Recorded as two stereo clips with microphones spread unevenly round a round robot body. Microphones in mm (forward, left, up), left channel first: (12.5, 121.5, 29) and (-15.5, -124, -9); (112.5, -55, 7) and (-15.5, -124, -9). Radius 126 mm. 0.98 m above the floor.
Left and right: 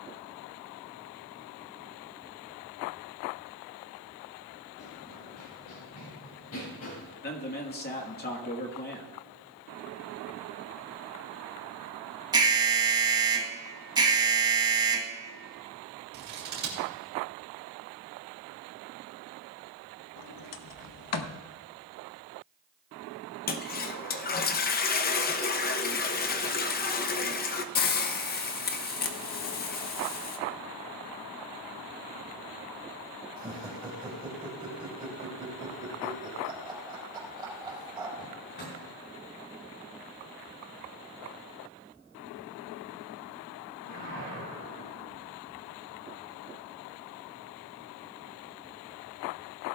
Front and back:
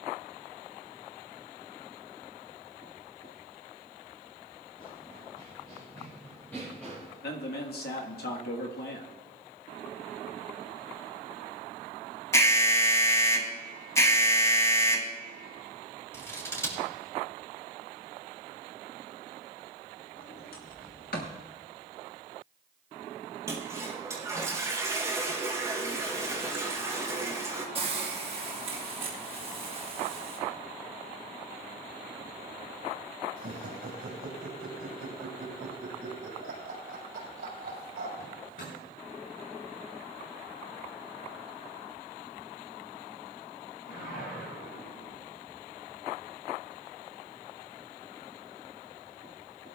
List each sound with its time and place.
4.8 s running footsteps: 95° left, 4.5 m; by 7.1 s 115° left, 4.5 m
7.2 s a man speaking: 30° left, 1.5 m
12.3 s an alarm: 45° right, 1.5 m
16.1 s scissors: 45° right, 3.5 m
20.2 s a sliding door: 85° left, 0.9 m
23.5 s a toilet flushing: 140° left, 0.7 m
27.8 s a hiss: 140° left, 0.9 m
33.4 s laughter: 170° right, 4 m
38.2 s a drawer: 30° left, 4.5 m
43.8 s a whoosh: 30° left, 5.5 m